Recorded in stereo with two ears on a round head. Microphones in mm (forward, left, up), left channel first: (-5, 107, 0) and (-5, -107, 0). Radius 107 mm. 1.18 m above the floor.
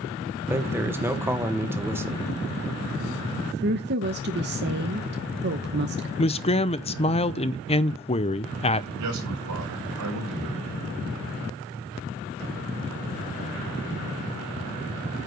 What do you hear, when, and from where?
0.5 s a man speaking: 10° right (ahead or behind), 1.3 m
3.4 s a woman speaking: 45° right (ahead or behind), 0.9 m
6.2 s a man speaking: 25° left (ahead or behind), 0.5 m
9.0 s a man speaking: 85° right, 4.5 m